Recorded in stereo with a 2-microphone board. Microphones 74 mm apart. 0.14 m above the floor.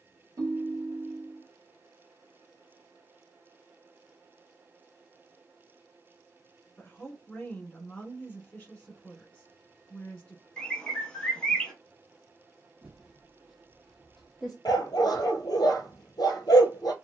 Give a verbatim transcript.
But hope reigned among his official supporters, whereas de- this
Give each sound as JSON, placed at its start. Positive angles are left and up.
{"t": 0.4, "sound": "a ringtone", "side_deg": -60, "distance_m": 0.9}
{"t": 6.8, "sound": "a woman speaking", "side_deg": 20, "distance_m": 1.5}
{"t": 10.6, "sound": "a bird", "side_deg": 10, "distance_m": 0.8}
{"t": 12.8, "sound": "typing on a keyboard", "side_deg": -5, "distance_m": 1.1}
{"t": 14.7, "sound": "a dog barking", "side_deg": 70, "distance_m": 0.8}